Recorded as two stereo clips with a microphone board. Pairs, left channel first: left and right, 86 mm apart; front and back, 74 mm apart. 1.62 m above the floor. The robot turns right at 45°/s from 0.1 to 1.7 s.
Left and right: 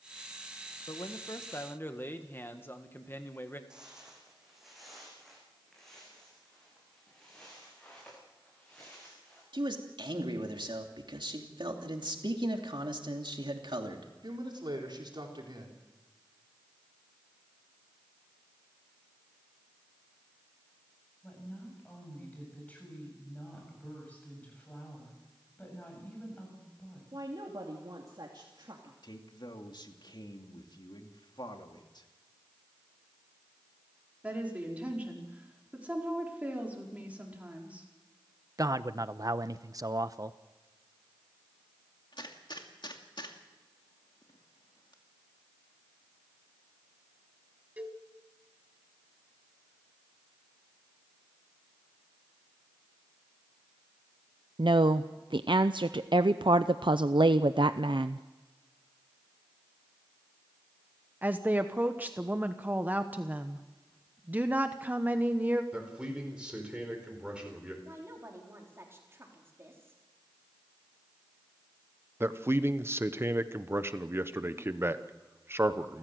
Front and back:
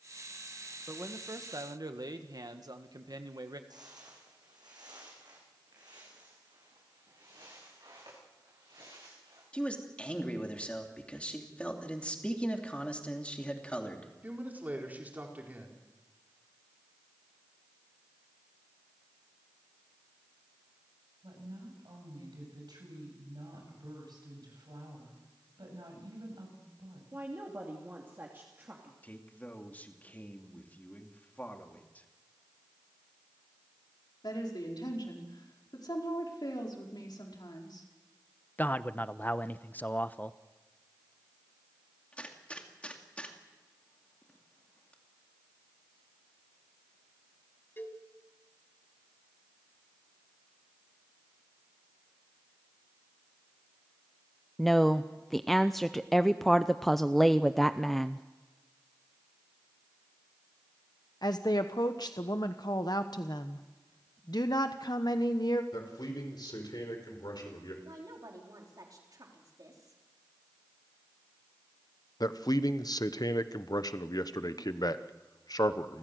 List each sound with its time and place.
0.9 s a man speaking: 115° left, 1.7 m; by 3.6 s 155° left, 1.7 m
3.7 s footsteps: 170° right, 5.5 m; by 9.4 s 165° left, 12 m
9.5 s a man speaking: 75° right, 3 m
14.2 s a man speaking: 115° right, 4.5 m
21.2 s a woman speaking: 165° left, 8 m
27.1 s a woman speaking: 120° right, 2.5 m
29.0 s a man speaking: 65° left, 2.5 m
34.2 s a woman speaking: 15° right, 4.5 m
38.6 s a man speaking: 60° right, 0.8 m
42.1 s a gunshot: 70° left, 2 m
47.8 s a cowbell: 30° right, 1.7 m
54.6 s a woman speaking: 90° right, 0.6 m
61.2 s a woman speaking: 20° right, 1.0 m
65.7 s a man speaking: 10° right, 4.5 m
67.8 s a woman speaking: 145° right, 4.5 m
72.2 s a man speaking: 30° right, 1.1 m